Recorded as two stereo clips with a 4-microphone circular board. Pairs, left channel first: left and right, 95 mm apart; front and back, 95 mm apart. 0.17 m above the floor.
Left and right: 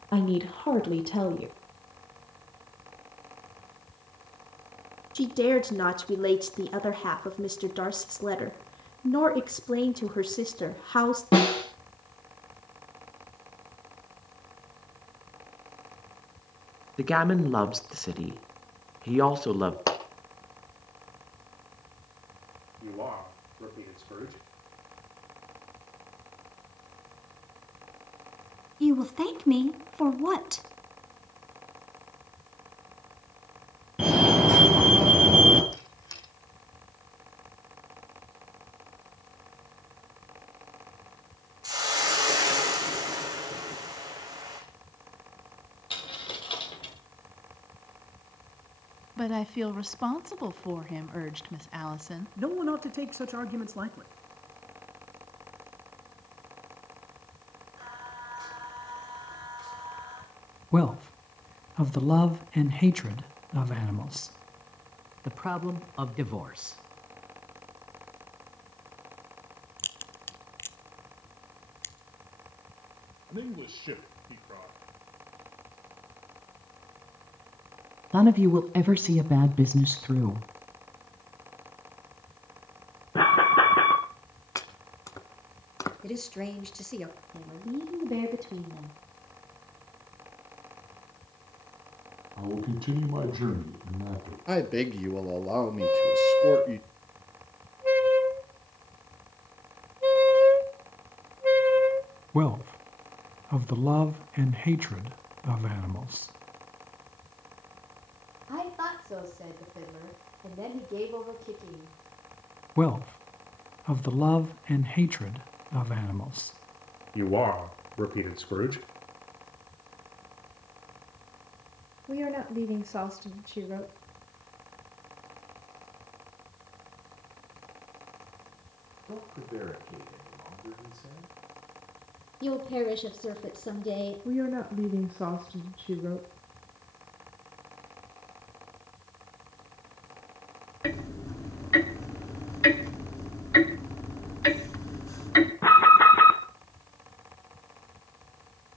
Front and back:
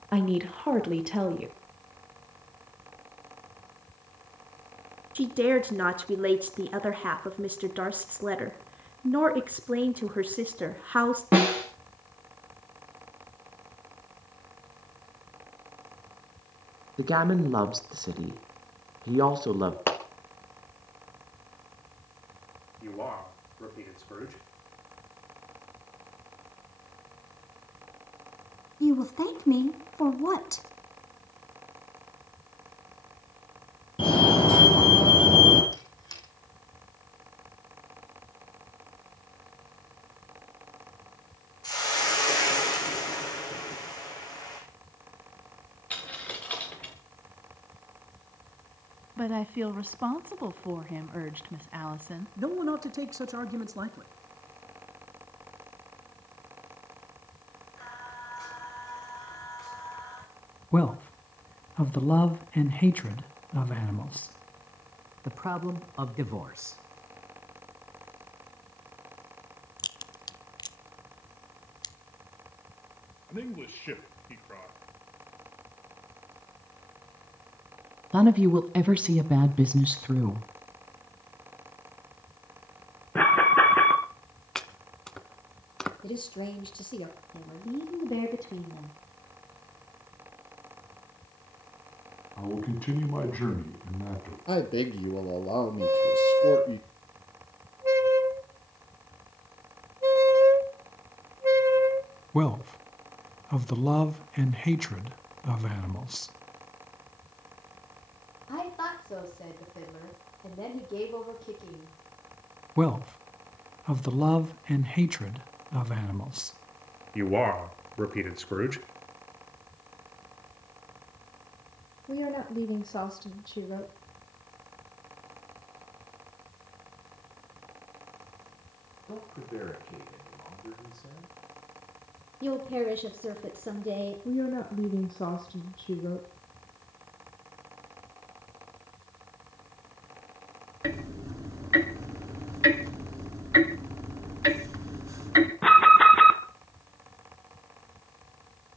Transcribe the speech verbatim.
I need hardly tell you." She dared not relate the other half of Mister Darcy's letter, nor explain to her sister how The gamin loves the city. He also loved... "You are," repeated Scrooge. "You will thank me for what?" "But I feel responsible for him," urged Miss Allison. "No one ought to take such arguments lightly." twelve. Of the love and hatred of animals. The problem of divorce. "An English ship," he cried. "None of you will ever see a bad business through." It is strange to see a... They were leaving the bear between them. "I will continue my journey in laughter." "I beg you will allow me to escort you." twelve. Of the love and hatred of animals. "I thought so," said the fiddler, and then he gave over kicking. twelve. Of the love and hatred of animals. "You are," repeated Scrooge. "We are not leaving Sawston," she wrote. "Don't prevaricate any longer," he said. "You'll perish of surfeit some day." "We are not leaving Sawston," she wrote.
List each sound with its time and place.
0.1 s a woman speaking: 100° left, 3 m
5.2 s a woman speaking: 110° left, 2.5 m
11.3 s a snare drum: 110° left, 8 m
17.0 s a woman speaking: 175° right, 1.7 m
19.9 s a clap: 60° left, 1.7 m
22.8 s a man speaking: 55° right, 9 m
28.8 s a woman speaking: 5° right, 1.6 m
34.0 s a fire alarm: 10° right, 5 m
35.7 s a squeak: 45° left, 4 m
41.6 s a hiss: 45° right, 4.5 m
45.9 s a dropped coin: 75° left, 3.5 m
49.2 s a woman speaking: 165° right, 1.0 m
52.4 s a man speaking: 140° right, 1.9 m
57.8 s singing: 50° right, 7 m
60.7 s a man speaking: 15° left, 1.0 m
65.2 s a man speaking: 155° right, 1.1 m
69.8 s a crack: 30° left, 0.8 m
73.3 s a man speaking: 65° right, 4 m
78.1 s a woman speaking: 125° right, 1.2 m
83.2 s an alarm: 70° left, 4 m
84.5 s chopping: 80° left, 1.4 m
86.0 s a woman speaking: 5° left, 3.5 m
87.3 s a woman speaking: 40° right, 4 m
92.4 s a man speaking: 70° right, 8.5 m
94.5 s a man speaking: 5° left, 3 m
95.8 s a squeak: 145° right, 0.7 m
102.3 s a man speaking: 80° right, 1.1 m
108.5 s a woman speaking: 35° right, 8.5 m
112.8 s a man speaking: 115° left, 1.0 m
117.2 s a man speaking: 90° left, 2.5 m
122.1 s a woman speaking: 35° right, 3 m
129.1 s a man speaking: 40° right, 9 m
132.4 s a woman speaking: 110° left, 5 m
134.2 s a woman speaking: 20° right, 1.9 m
140.8 s ticking: 135° left, 2 m
145.6 s an alarm: 85° left, 2.5 m